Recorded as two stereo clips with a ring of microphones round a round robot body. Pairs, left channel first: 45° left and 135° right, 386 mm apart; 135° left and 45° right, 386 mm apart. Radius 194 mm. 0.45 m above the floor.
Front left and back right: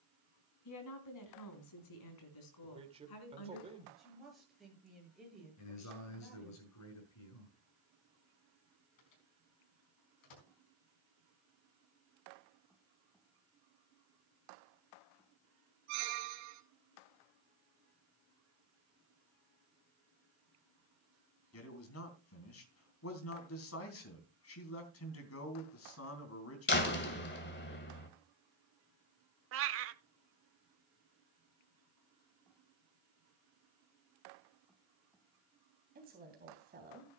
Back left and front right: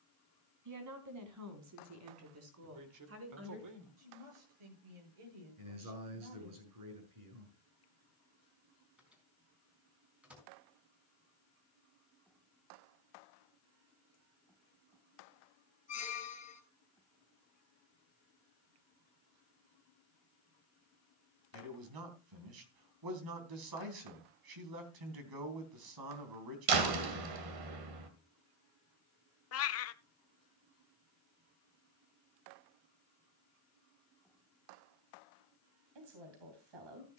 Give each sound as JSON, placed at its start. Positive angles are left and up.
{"t": 0.7, "sound": "a woman speaking", "azimuth_deg": 0, "distance_m": 3.5}
{"t": 2.6, "sound": "a man speaking", "azimuth_deg": -65, "distance_m": 1.9}
{"t": 4.0, "sound": "a woman speaking", "azimuth_deg": -45, "distance_m": 7.5}
{"t": 5.6, "sound": "a man speaking", "azimuth_deg": -5, "distance_m": 7.0}
{"t": 9.0, "sound": "a microwave", "azimuth_deg": 40, "distance_m": 4.5}
{"t": 15.9, "sound": "a squeak", "azimuth_deg": -155, "distance_m": 1.3}
{"t": 21.5, "sound": "a man speaking", "azimuth_deg": -10, "distance_m": 3.0}
{"t": 26.7, "sound": "a door slam", "azimuth_deg": -15, "distance_m": 2.0}
{"t": 29.5, "sound": "a cat meowing", "azimuth_deg": 180, "distance_m": 0.6}
{"t": 36.0, "sound": "a woman speaking", "azimuth_deg": -70, "distance_m": 3.0}